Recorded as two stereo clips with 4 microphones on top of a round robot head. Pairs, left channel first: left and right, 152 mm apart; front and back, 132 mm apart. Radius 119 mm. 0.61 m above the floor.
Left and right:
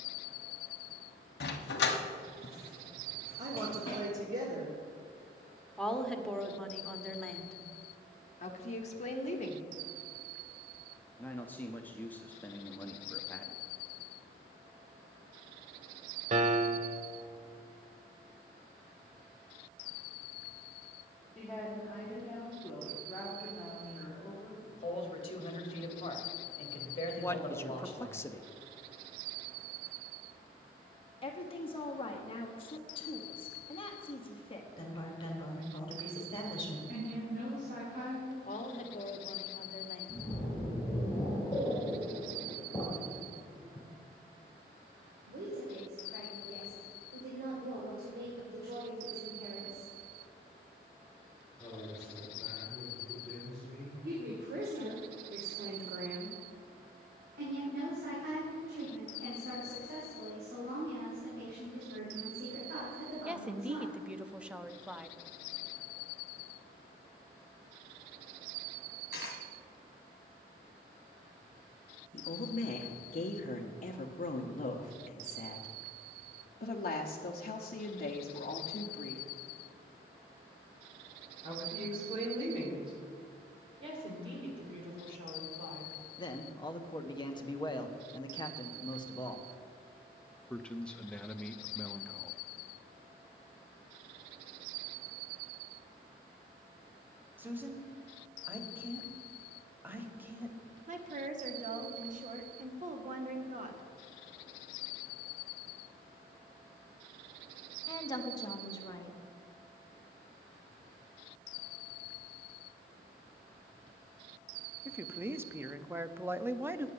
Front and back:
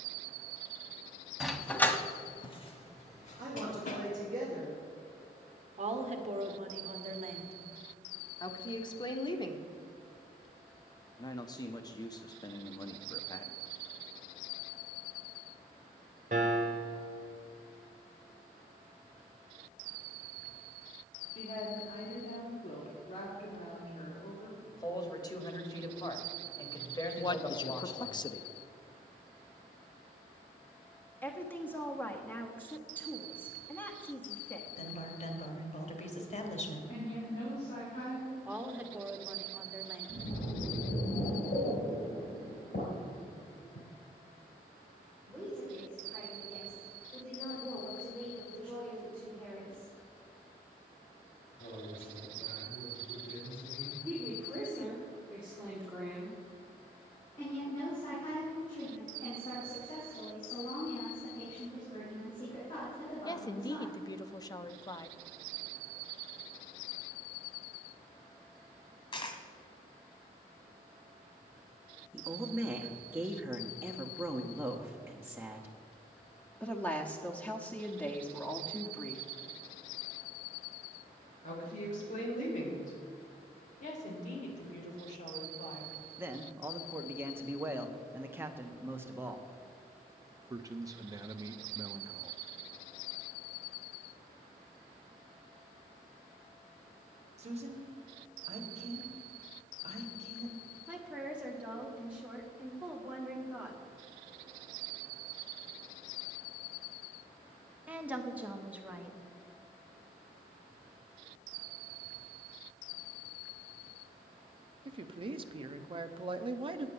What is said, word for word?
I want to play together. All had borrowed money on their land. How could he explain leaving? And I don't see much use of spending the money for a patent. She had an eiderdown quilt wrapped around her over. Poles were two hundred feet apart and could barely What was your perplexity? Everything's all right now except tools, and that's easy fix. Dunbar Dunbar Maltby's establishment. And yet no psychiatrist. All had borrowed money on their land. Reasonings, cried the guest, who did not know what to make of the drawing of the two parents. Oh, yes, old man, what good day must be? He'd be prisoner, exclaimed Graham. And yet no psychiatric treatment can start successfully so long as the patient is burdened with secret thoughts at the bottom. Yes, indeed, the beautiful shell replied. The old man gave her an ever-growing loaf and said, but alas, those halcyon days were all too brief. How could he explain leaving? Yes, indeed, the beautiful shell replied. Then all the court began to bewail, and the captain most of all. Burton's Anatomy of Melancholy. Susan, I can't, I can't. My prayers are dull and short and full of wandering thought. And Uncle John was right. If you please, Peter inquired politely, why do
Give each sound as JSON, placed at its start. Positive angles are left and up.
{"t": 1.4, "sound": "a dog barking", "azimuth_deg": 95, "distance_m": 1.0}
{"t": 3.4, "sound": "a man speaking", "azimuth_deg": -115, "distance_m": 1.8}
{"t": 5.8, "sound": "a woman speaking", "azimuth_deg": 175, "distance_m": 1.5}
{"t": 8.4, "sound": "a woman speaking", "azimuth_deg": 50, "distance_m": 1.4}
{"t": 11.2, "sound": "a man speaking", "azimuth_deg": 25, "distance_m": 0.7}
{"t": 16.3, "sound": "a piano", "azimuth_deg": -130, "distance_m": 0.8}
{"t": 21.4, "sound": "a woman speaking", "azimuth_deg": 10, "distance_m": 2.5}
{"t": 24.7, "sound": "a man speaking", "azimuth_deg": 50, "distance_m": 1.8}
{"t": 27.2, "sound": "a man speaking", "azimuth_deg": 30, "distance_m": 0.6}
{"t": 31.2, "sound": "a woman speaking", "azimuth_deg": 65, "distance_m": 1.3}
{"t": 34.8, "sound": "a woman speaking", "azimuth_deg": 30, "distance_m": 2.0}
{"t": 36.9, "sound": "a woman speaking", "azimuth_deg": -55, "distance_m": 3.0}
{"t": 38.5, "sound": "a woman speaking", "azimuth_deg": 105, "distance_m": 1.4}
{"t": 40.1, "sound": "a splash", "azimuth_deg": 10, "distance_m": 3.5}
{"t": 45.3, "sound": "a woman speaking", "azimuth_deg": -80, "distance_m": 3.0}
{"t": 51.6, "sound": "a man speaking", "azimuth_deg": -5, "distance_m": 3.0}
{"t": 54.0, "sound": "a woman speaking", "azimuth_deg": -100, "distance_m": 1.9}
{"t": 57.4, "sound": "a woman speaking", "azimuth_deg": -60, "distance_m": 3.5}
{"t": 63.2, "sound": "a woman speaking", "azimuth_deg": -15, "distance_m": 0.6}
{"t": 69.1, "sound": "a dropped coin", "azimuth_deg": 50, "distance_m": 1.6}
{"t": 72.1, "sound": "a woman speaking", "azimuth_deg": 105, "distance_m": 1.1}
{"t": 76.6, "sound": "a woman speaking", "azimuth_deg": 75, "distance_m": 1.1}
{"t": 81.4, "sound": "a woman speaking", "azimuth_deg": -30, "distance_m": 3.0}
{"t": 83.8, "sound": "a woman speaking", "azimuth_deg": -30, "distance_m": 2.0}
{"t": 86.2, "sound": "a man speaking", "azimuth_deg": 120, "distance_m": 1.0}
{"t": 90.5, "sound": "a man speaking", "azimuth_deg": 165, "distance_m": 0.5}
{"t": 97.4, "sound": "a woman speaking", "azimuth_deg": -165, "distance_m": 1.8}
{"t": 100.9, "sound": "a woman speaking", "azimuth_deg": -100, "distance_m": 1.6}
{"t": 107.9, "sound": "a woman speaking", "azimuth_deg": 110, "distance_m": 1.2}
{"t": 114.8, "sound": "a man speaking", "azimuth_deg": -160, "distance_m": 0.7}